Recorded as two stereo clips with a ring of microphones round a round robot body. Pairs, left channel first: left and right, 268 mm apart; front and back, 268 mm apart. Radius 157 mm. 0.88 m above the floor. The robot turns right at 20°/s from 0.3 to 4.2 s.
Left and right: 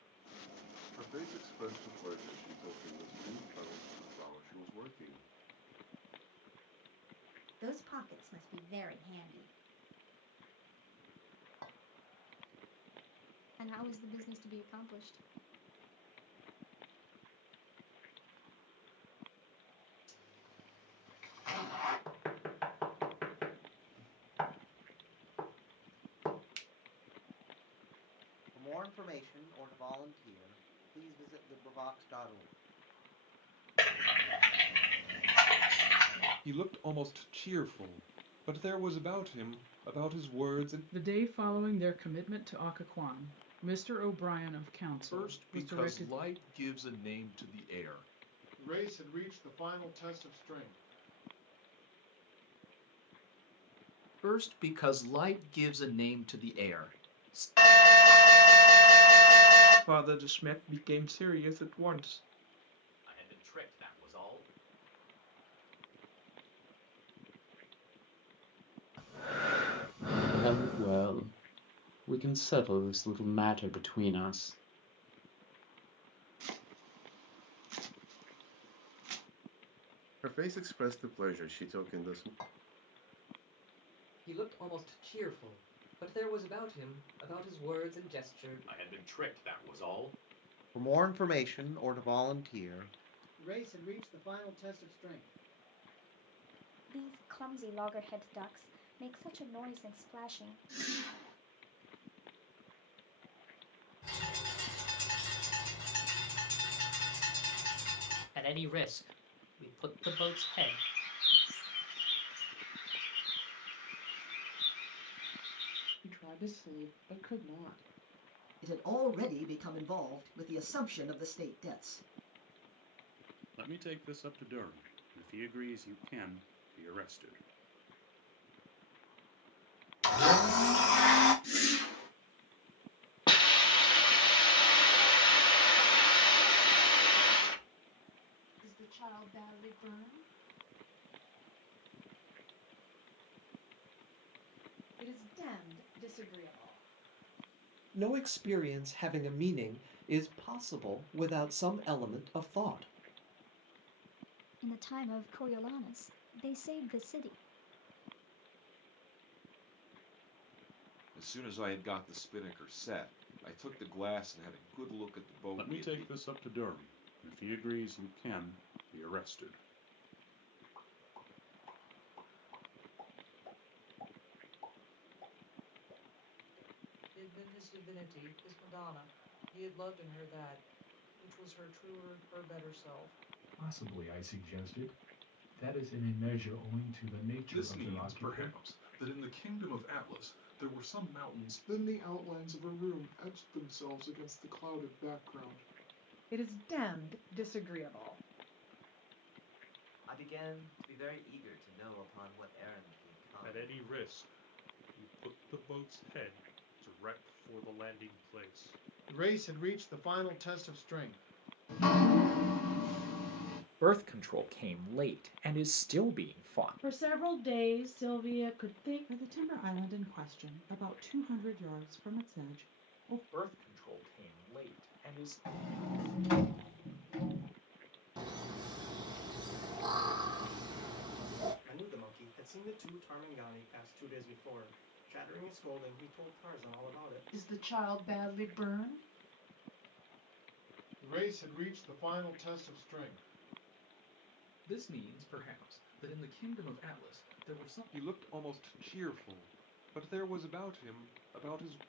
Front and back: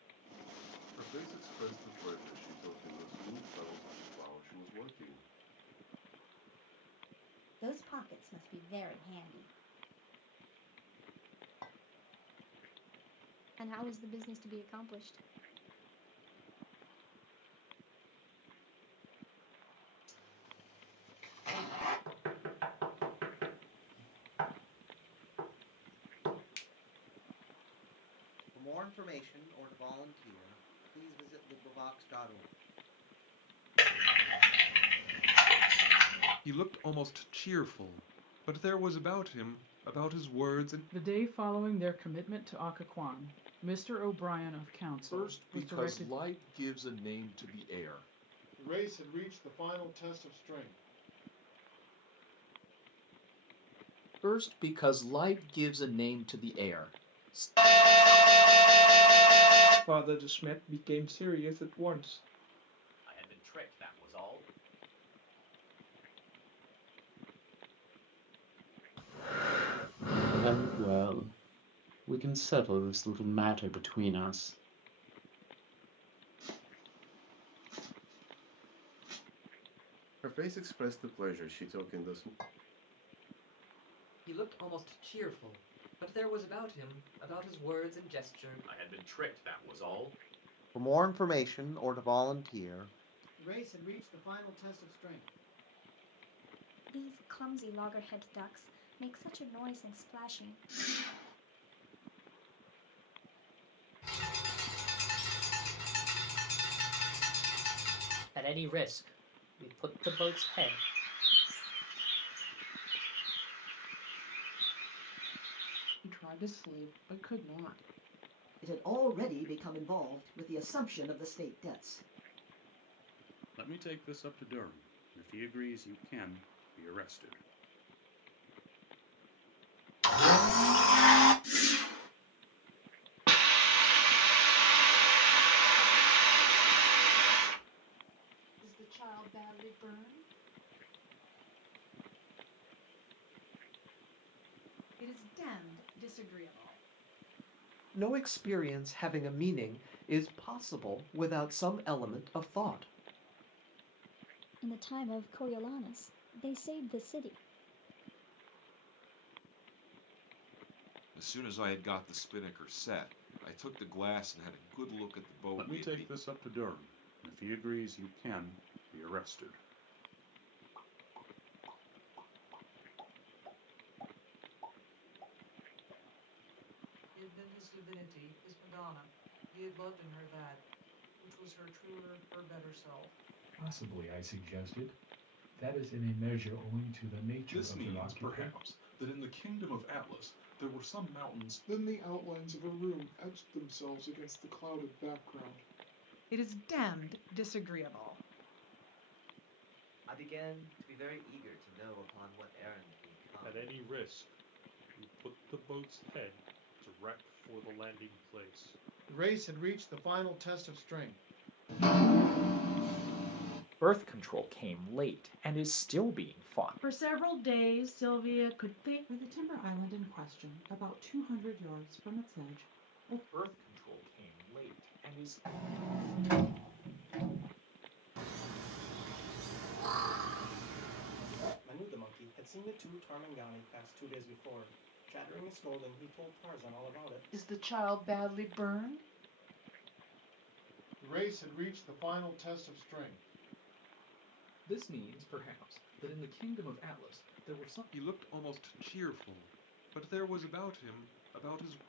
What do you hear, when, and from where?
1.0 s a man speaking: 5° right, 1.6 m; by 5.3 s 60° left, 1.6 m
7.6 s a woman speaking: 60° right, 1.1 m
11.6 s a clink: 40° right, 0.5 m
13.6 s a woman speaking: 90° left, 0.7 m
20.1 s a zipper: 65° left, 1.6 m
22.1 s knocking: straight behind, 1.0 m
26.6 s a finger snap: 55° right, 0.9 m
28.6 s a man speaking: 20° left, 1.0 m
33.8 s typing on a keyboard: 15° left, 0.7 m
36.5 s a man speaking: 25° right, 0.5 m
40.9 s a woman speaking: 95° right, 0.6 m
45.1 s a man speaking: 75° left, 0.8 m
48.6 s a man speaking: 60° left, 1.9 m
54.2 s a man speaking: 75° left, 0.8 m
57.6 s an alarm: 70° left, 2.5 m
59.9 s a woman speaking: 110° right, 0.7 m
63.1 s a man speaking: 85° left, 2.5 m
69.0 s breathing: straight ahead, 1.4 m
70.3 s a woman speaking: 140° left, 0.8 m
76.4 s chopping: 100° right, 0.5 m
80.2 s a man speaking: 130° right, 0.7 m
82.4 s a clink: 60° left, 2.0 m
84.3 s a man speaking: 20° left, 1.4 m
88.7 s a man speaking: 150° left, 1.8 m
90.8 s a man speaking: 70° left, 0.6 m
93.4 s a man speaking: 15° left, 1.8 m
96.9 s a woman speaking: 5° right, 0.8 m
100.7 s a whoosh: 10° left, 1.4 m
104.0 s a bird: 25° left, 2 m
108.3 s a man speaking: 100° left, 1.0 m
110.0 s a bird: 80° left, 2.5 m
116.0 s a woman speaking: 25° left, 0.9 m
118.6 s a man speaking: 100° right, 1.6 m
123.6 s a man speaking: 45° right, 0.6 m
130.0 s a blender: 40° left, 1.1 m
131.4 s a whoosh: 40° left, 1.2 m
133.3 s a hiss: 165° left, 1.2 m
138.6 s a woman speaking: 75° left, 2.5 m
145.0 s a woman speaking: 15° left, 1.0 m
147.9 s a man speaking: 80° right, 0.9 m
154.6 s a woman speaking: 70° left, 0.5 m
161.2 s a man speaking: 5° left, 0.6 m
165.6 s a man speaking: 130° left, 0.8 m
170.8 s a pop: 80° left, 2.5 m
177.2 s a woman speaking: 160° left, 1.8 m
183.6 s a man speaking: 125° left, 1.7 m
187.5 s a man speaking: 65° left, 1.8 m
191.7 s a woman speaking: 65° left, 2.5 m
196.3 s a woman speaking: 5° left, 0.6 m
200.1 s a man speaking: 125° left, 1.6 m
203.4 s a man speaking: 110° left, 0.8 m
209.1 s a man speaking: 130° left, 1.1 m
211.7 s dripping: 70° left, 1.8 m
213.8 s a man speaking: 85° right, 0.6 m
216.8 s a woman speaking: 25° left, 0.6 m
219.1 s a woman speaking: 135° right, 0.7 m
223.3 s a man speaking: 165° left, 1.8 m
225.4 s a sliding door: 95° left, 2 m
228.2 s laughter: 160° right, 1.1 m
231.7 s a man speaking: 65° left, 2.5 m
237.3 s a woman speaking: 90° left, 1.8 m
241.0 s a man speaking: 80° left, 2.5 m
244.7 s a man speaking: 70° left, 1.1 m
247.9 s a man speaking: 5° right, 0.8 m